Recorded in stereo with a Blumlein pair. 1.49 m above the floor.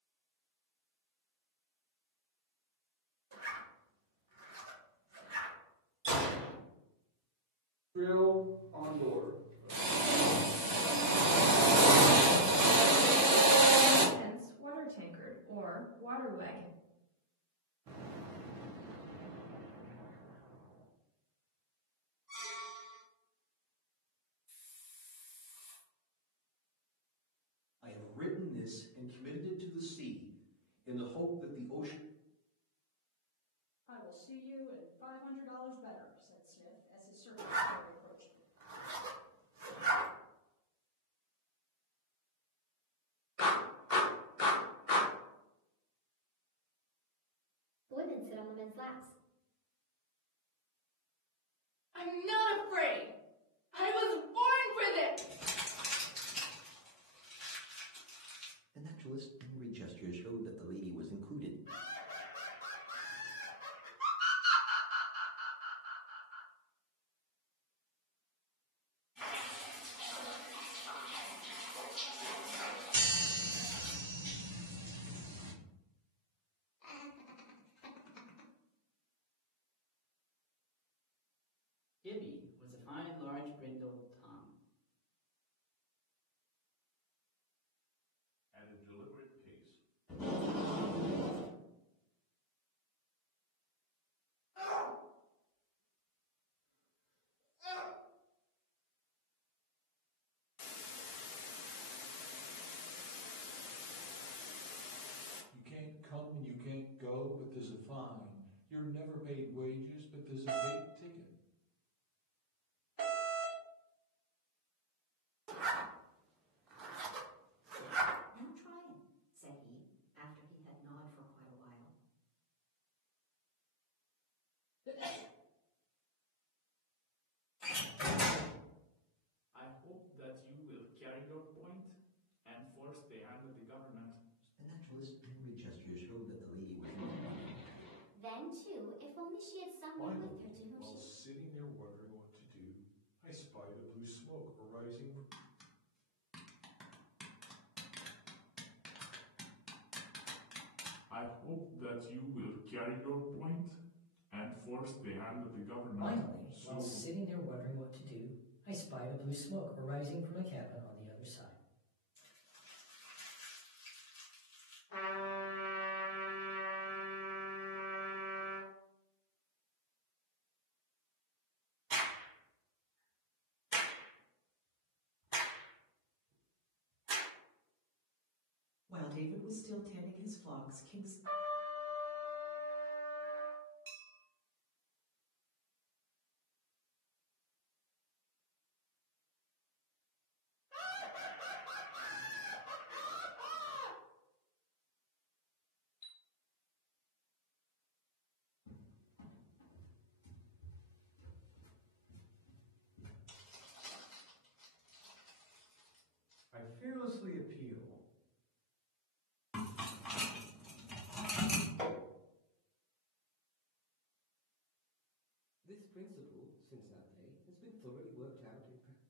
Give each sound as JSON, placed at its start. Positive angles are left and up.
{"t": 3.3, "sound": "a zipper", "azimuth_deg": -60, "distance_m": 1.0}
{"t": 6.0, "sound": "a gunshot", "azimuth_deg": -45, "distance_m": 1.2}
{"t": 8.0, "sound": "a drill", "azimuth_deg": -50, "distance_m": 1.0}
{"t": 14.2, "sound": "a woman speaking", "azimuth_deg": -65, "distance_m": 0.9}
{"t": 17.9, "sound": "an explosion", "azimuth_deg": -45, "distance_m": 0.7}
{"t": 22.3, "sound": "a squeak", "azimuth_deg": -10, "distance_m": 1.3}
{"t": 24.5, "sound": "a hiss", "azimuth_deg": 20, "distance_m": 1.0}
{"t": 27.8, "sound": "a man speaking", "azimuth_deg": -15, "distance_m": 1.5}
{"t": 33.9, "sound": "a woman speaking", "azimuth_deg": 65, "distance_m": 0.6}
{"t": 37.4, "sound": "a zipper", "azimuth_deg": -60, "distance_m": 0.6}
{"t": 43.4, "sound": "a clap", "azimuth_deg": 40, "distance_m": 0.9}
{"t": 47.9, "sound": "a woman speaking", "azimuth_deg": -55, "distance_m": 0.7}
{"t": 52.0, "sound": "a shout", "azimuth_deg": -10, "distance_m": 1.4}
{"t": 55.2, "sound": "crumpling", "azimuth_deg": 5, "distance_m": 1.0}
{"t": 58.8, "sound": "a man speaking", "azimuth_deg": -30, "distance_m": 0.6}
{"t": 61.7, "sound": "laughter", "azimuth_deg": 70, "distance_m": 0.7}
{"t": 64.0, "sound": "a scream", "azimuth_deg": -35, "distance_m": 1.1}
{"t": 69.2, "sound": "dripping", "azimuth_deg": 15, "distance_m": 1.8}
{"t": 72.9, "sound": "a chime", "azimuth_deg": -70, "distance_m": 0.7}
{"t": 76.8, "sound": "laughter", "azimuth_deg": 35, "distance_m": 0.8}
{"t": 82.0, "sound": "a man speaking", "azimuth_deg": 10, "distance_m": 1.4}
{"t": 88.5, "sound": "a man speaking", "azimuth_deg": 10, "distance_m": 1.7}
{"t": 90.1, "sound": "tape being pulled", "azimuth_deg": 15, "distance_m": 1.8}
{"t": 94.6, "sound": "a shout", "azimuth_deg": 35, "distance_m": 0.8}
{"t": 100.6, "sound": "a hiss", "azimuth_deg": 45, "distance_m": 0.5}
{"t": 105.5, "sound": "a man speaking", "azimuth_deg": -25, "distance_m": 0.9}
{"t": 110.5, "sound": "a doorbell", "azimuth_deg": -55, "distance_m": 0.6}
{"t": 115.5, "sound": "a zipper", "azimuth_deg": -30, "distance_m": 0.5}
{"t": 118.3, "sound": "a woman speaking", "azimuth_deg": -10, "distance_m": 1.3}
{"t": 124.9, "sound": "a sneeze", "azimuth_deg": 55, "distance_m": 0.6}
{"t": 127.6, "sound": "a door slam", "azimuth_deg": 25, "distance_m": 1.3}
{"t": 129.5, "sound": "a woman speaking", "azimuth_deg": 20, "distance_m": 1.6}
{"t": 134.6, "sound": "a man speaking", "azimuth_deg": -40, "distance_m": 1.6}
{"t": 136.8, "sound": "a splash", "azimuth_deg": 20, "distance_m": 1.6}
{"t": 138.1, "sound": "a woman speaking", "azimuth_deg": -50, "distance_m": 1.0}
{"t": 140.0, "sound": "a man speaking", "azimuth_deg": 65, "distance_m": 1.1}
{"t": 145.3, "sound": "tapping", "azimuth_deg": -5, "distance_m": 0.7}
{"t": 151.1, "sound": "a woman speaking", "azimuth_deg": 15, "distance_m": 1.8}
{"t": 156.0, "sound": "a man speaking", "azimuth_deg": 55, "distance_m": 1.1}
{"t": 162.2, "sound": "crumpling", "azimuth_deg": 40, "distance_m": 1.1}
{"t": 164.9, "sound": "a trumpet", "azimuth_deg": 50, "distance_m": 0.8}
{"t": 171.9, "sound": "a crack", "azimuth_deg": -40, "distance_m": 0.7}
{"t": 178.9, "sound": "a woman speaking", "azimuth_deg": 15, "distance_m": 1.7}
{"t": 181.2, "sound": "a trumpet", "azimuth_deg": -60, "distance_m": 0.8}
{"t": 183.9, "sound": "a bell", "azimuth_deg": -55, "distance_m": 0.5}
{"t": 190.7, "sound": "laughter", "azimuth_deg": -5, "distance_m": 1.1}
{"t": 196.0, "sound": "a chime", "azimuth_deg": 55, "distance_m": 0.6}
{"t": 198.7, "sound": "a cupboard door", "azimuth_deg": 70, "distance_m": 0.6}
{"t": 203.3, "sound": "keys jangling", "azimuth_deg": 20, "distance_m": 1.6}
{"t": 206.5, "sound": "a man speaking", "azimuth_deg": -40, "distance_m": 1.4}
{"t": 209.5, "sound": "a rattle", "azimuth_deg": 10, "distance_m": 0.6}
{"t": 211.8, "sound": "hammering", "azimuth_deg": 0, "distance_m": 1.5}
{"t": 215.6, "sound": "a man speaking", "azimuth_deg": -15, "distance_m": 0.7}